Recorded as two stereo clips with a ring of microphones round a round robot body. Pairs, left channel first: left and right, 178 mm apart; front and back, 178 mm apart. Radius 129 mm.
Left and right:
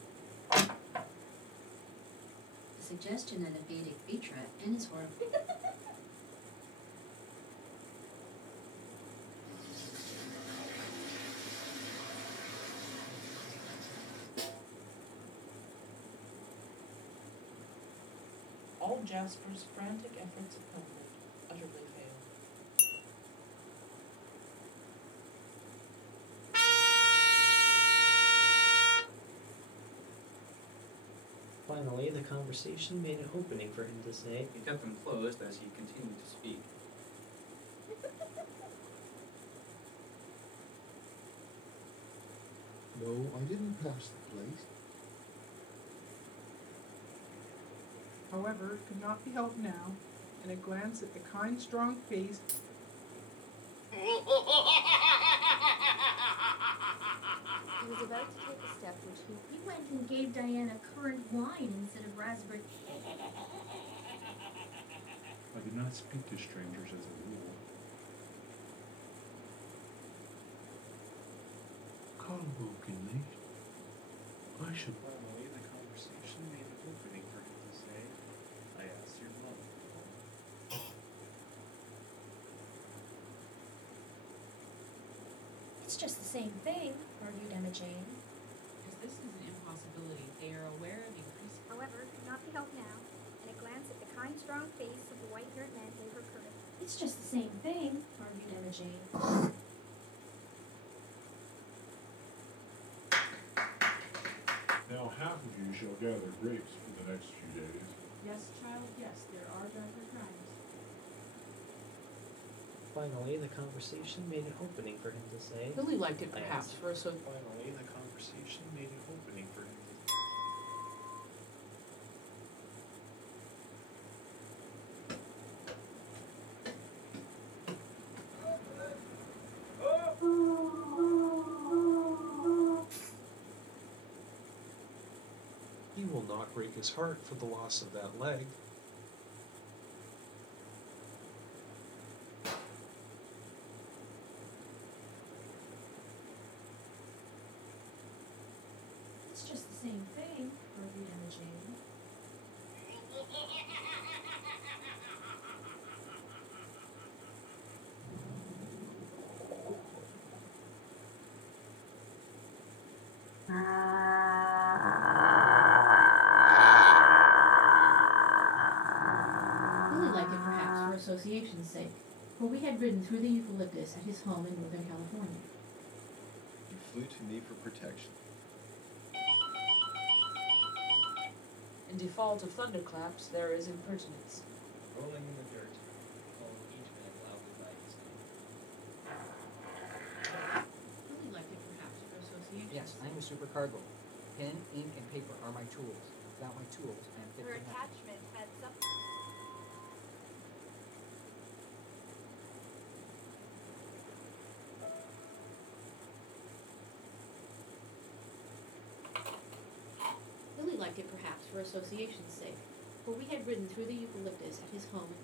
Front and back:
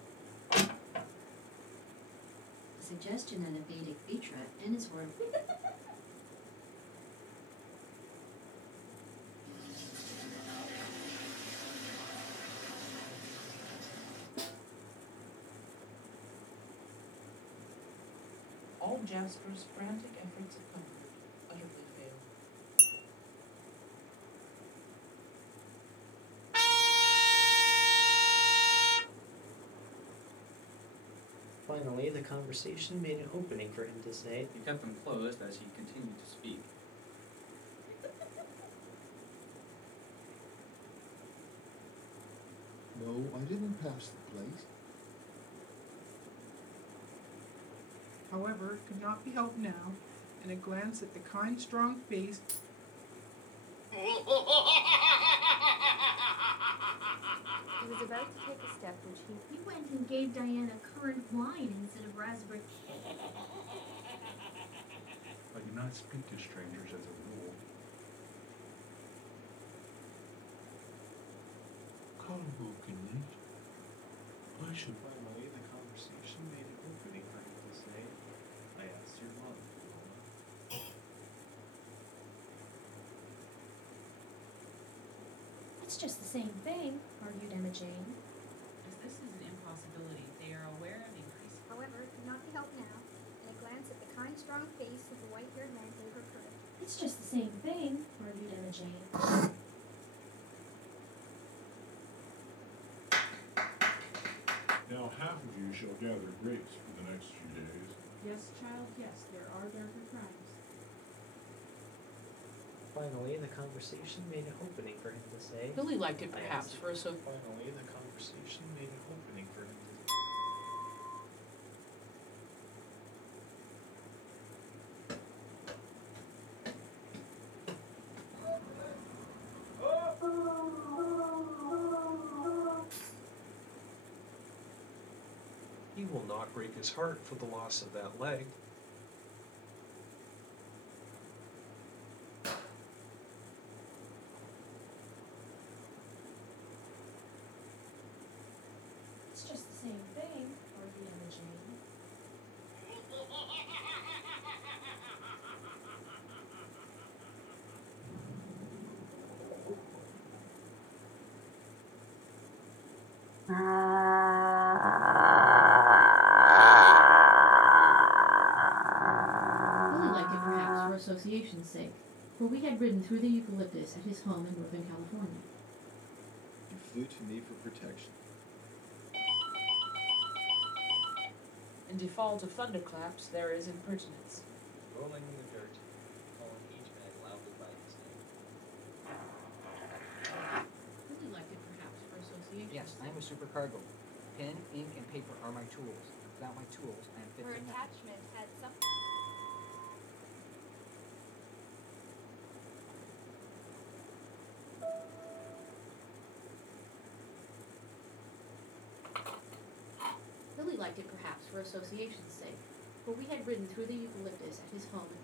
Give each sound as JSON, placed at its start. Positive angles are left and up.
{"t": 0.5, "sound": "crushing", "azimuth_deg": -30, "distance_m": 1.5}
{"t": 2.8, "sound": "a woman speaking", "azimuth_deg": -125, "distance_m": 3.5}
{"t": 5.2, "sound": "a giggle", "azimuth_deg": -70, "distance_m": 1.9}
{"t": 9.4, "sound": "a toilet flushing", "azimuth_deg": -120, "distance_m": 3.5}
{"t": 14.4, "sound": "a snare drum", "azimuth_deg": -95, "distance_m": 2.0}
{"t": 18.8, "sound": "a woman speaking", "azimuth_deg": -65, "distance_m": 1.8}
{"t": 22.8, "sound": "a bell", "azimuth_deg": 100, "distance_m": 0.5}
{"t": 26.5, "sound": "a trumpet", "azimuth_deg": -130, "distance_m": 2.5}
{"t": 31.7, "sound": "a man speaking", "azimuth_deg": -145, "distance_m": 2.5}
{"t": 34.5, "sound": "a man speaking", "azimuth_deg": -120, "distance_m": 3.0}
{"t": 37.9, "sound": "a giggle", "azimuth_deg": 15, "distance_m": 1.0}
{"t": 42.9, "sound": "a man speaking", "azimuth_deg": 50, "distance_m": 1.4}
{"t": 48.3, "sound": "a woman speaking", "azimuth_deg": -175, "distance_m": 1.3}
{"t": 52.5, "sound": "a dropped coin", "azimuth_deg": -105, "distance_m": 1.7}
{"t": 53.9, "sound": "laughter", "azimuth_deg": 45, "distance_m": 1.3}
{"t": 57.8, "sound": "a woman speaking", "azimuth_deg": 60, "distance_m": 0.8}
{"t": 59.5, "sound": "a woman speaking", "azimuth_deg": -95, "distance_m": 3.5}
{"t": 62.7, "sound": "laughter", "azimuth_deg": -100, "distance_m": 3.5}
{"t": 65.5, "sound": "a man speaking", "azimuth_deg": -100, "distance_m": 1.4}
{"t": 72.2, "sound": "a man speaking", "azimuth_deg": 10, "distance_m": 1.2}
{"t": 75.0, "sound": "a man speaking", "azimuth_deg": -130, "distance_m": 2.0}
{"t": 80.7, "sound": "a clunk", "azimuth_deg": 5, "distance_m": 1.7}
{"t": 85.8, "sound": "a woman speaking", "azimuth_deg": -65, "distance_m": 1.5}
{"t": 88.8, "sound": "a woman speaking", "azimuth_deg": -115, "distance_m": 3.5}
{"t": 91.7, "sound": "a woman speaking", "azimuth_deg": -25, "distance_m": 1.0}
{"t": 96.8, "sound": "a woman speaking", "azimuth_deg": -105, "distance_m": 3.5}
{"t": 99.1, "sound": "writing", "azimuth_deg": -165, "distance_m": 0.5}
{"t": 103.1, "sound": "a clap", "azimuth_deg": -125, "distance_m": 2.5}
{"t": 104.9, "sound": "a man speaking", "azimuth_deg": -120, "distance_m": 3.5}
{"t": 108.2, "sound": "a woman speaking", "azimuth_deg": -130, "distance_m": 3.0}
{"t": 113.0, "sound": "a man speaking", "azimuth_deg": -65, "distance_m": 0.9}
{"t": 115.8, "sound": "a woman speaking", "azimuth_deg": -80, "distance_m": 1.1}
{"t": 117.2, "sound": "a man speaking", "azimuth_deg": -130, "distance_m": 2.0}
{"t": 120.1, "sound": "a clink", "azimuth_deg": -115, "distance_m": 4.5}
{"t": 125.1, "sound": "running footsteps", "azimuth_deg": -130, "distance_m": 4.0}
{"t": 128.3, "sound": "a shout", "azimuth_deg": -130, "distance_m": 3.0}
{"t": 130.2, "sound": "an alarm", "azimuth_deg": -110, "distance_m": 5.0}
{"t": 132.9, "sound": "a dropped coin", "azimuth_deg": -130, "distance_m": 1.8}
{"t": 136.0, "sound": "a man speaking", "azimuth_deg": -75, "distance_m": 1.0}
{"t": 142.4, "sound": "an explosion", "azimuth_deg": -150, "distance_m": 1.9}
{"t": 149.3, "sound": "a woman speaking", "azimuth_deg": -115, "distance_m": 3.5}
{"t": 152.7, "sound": "laughter", "azimuth_deg": -115, "distance_m": 3.5}
{"t": 158.0, "sound": "a splash", "azimuth_deg": -135, "distance_m": 3.0}
{"t": 163.5, "sound": "frying", "azimuth_deg": 105, "distance_m": 1.0}
{"t": 169.9, "sound": "a woman speaking", "azimuth_deg": -130, "distance_m": 3.0}
{"t": 176.7, "sound": "a man speaking", "azimuth_deg": 5, "distance_m": 1.4}
{"t": 179.1, "sound": "a ringtone", "azimuth_deg": -120, "distance_m": 3.0}
{"t": 181.9, "sound": "a woman speaking", "azimuth_deg": 50, "distance_m": 1.4}
{"t": 184.9, "sound": "a man speaking", "azimuth_deg": -105, "distance_m": 2.0}
{"t": 189.1, "sound": "a zipper", "azimuth_deg": -90, "distance_m": 2.0}
{"t": 191.1, "sound": "a woman speaking", "azimuth_deg": -95, "distance_m": 3.5}
{"t": 192.7, "sound": "a man speaking", "azimuth_deg": -70, "distance_m": 0.8}
{"t": 197.4, "sound": "a woman speaking", "azimuth_deg": -170, "distance_m": 1.4}
{"t": 198.8, "sound": "a clink", "azimuth_deg": 145, "distance_m": 1.0}
{"t": 204.8, "sound": "a piano", "azimuth_deg": -105, "distance_m": 2.5}
{"t": 209.0, "sound": "chewing", "azimuth_deg": -75, "distance_m": 1.8}
{"t": 210.6, "sound": "a woman speaking", "azimuth_deg": -120, "distance_m": 1.0}